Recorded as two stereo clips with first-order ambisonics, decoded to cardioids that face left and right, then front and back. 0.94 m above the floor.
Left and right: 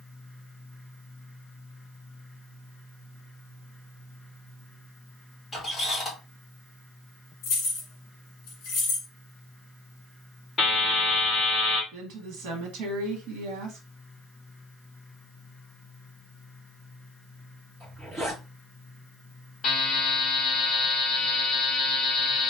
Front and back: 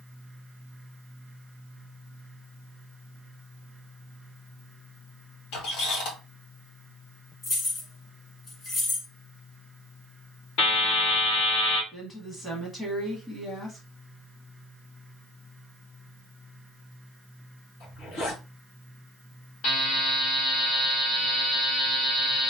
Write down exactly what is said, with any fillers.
Into the cemetery, he asked.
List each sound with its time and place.
5.5 s a squeak: 5° left, 1.6 m
7.4 s keys jangling: 60° left, 1.8 m
10.6 s a buzzer: 10° left, 2 m
11.9 s a woman speaking: 70° right, 1.3 m
17.8 s a zipper: straight ahead, 2 m
19.6 s a buzzer: 30° left, 2 m